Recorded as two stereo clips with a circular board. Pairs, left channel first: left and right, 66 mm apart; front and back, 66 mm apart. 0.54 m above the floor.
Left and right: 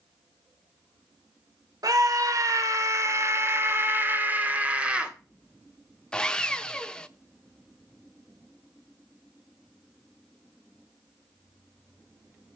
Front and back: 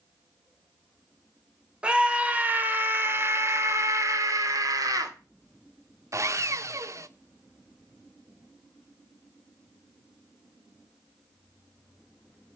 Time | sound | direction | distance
1.8 | a scream | 105° right | 1.8 m
6.1 | sawing | 160° left | 0.6 m